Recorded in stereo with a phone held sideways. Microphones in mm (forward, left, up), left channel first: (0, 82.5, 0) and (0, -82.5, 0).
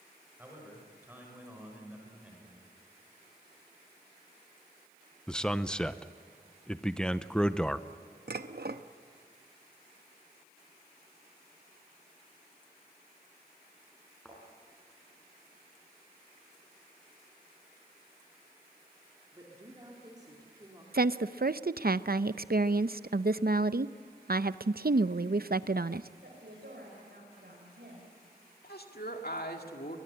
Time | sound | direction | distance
0.4 | a man speaking | 15° right (ahead or behind) | 6.5 m
5.3 | a man speaking | 5° left (ahead or behind) | 0.6 m
8.3 | dishes clattering | 70° right (ahead or behind) | 0.8 m
14.2 | a thud | 5° left (ahead or behind) | 6.5 m
19.3 | a woman speaking | 25° right (ahead or behind) | 3 m
20.9 | a woman speaking | 65° right (ahead or behind) | 0.6 m
26.2 | a woman speaking | 80° right | 5 m
28.6 | a woman speaking | 70° left (ahead or behind) | 1.9 m